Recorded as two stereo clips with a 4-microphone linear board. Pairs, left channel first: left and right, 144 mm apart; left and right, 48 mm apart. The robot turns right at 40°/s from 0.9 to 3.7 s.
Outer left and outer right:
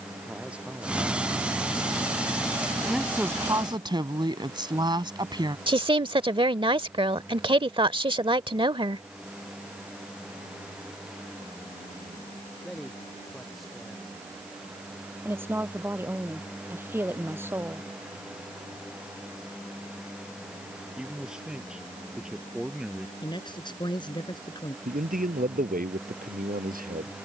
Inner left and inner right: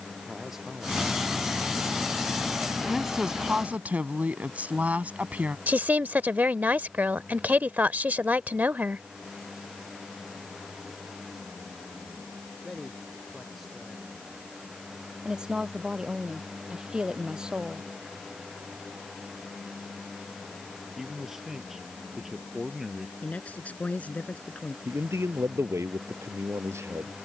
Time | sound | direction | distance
0.3 | a man speaking | 170° right | ?
2.9 | a woman speaking | straight behind | ?
5.7 | a woman speaking | 35° right (ahead or behind) | ?
12.6 | a man speaking | centre (ahead or behind) | ?
15.2 | a woman speaking | 15° right (ahead or behind) | ?
21.0 | a man speaking | 5° right (ahead or behind) | ?
23.2 | a man speaking | 30° left (ahead or behind) | ?
24.9 | a man speaking | 75° right (ahead or behind) | ?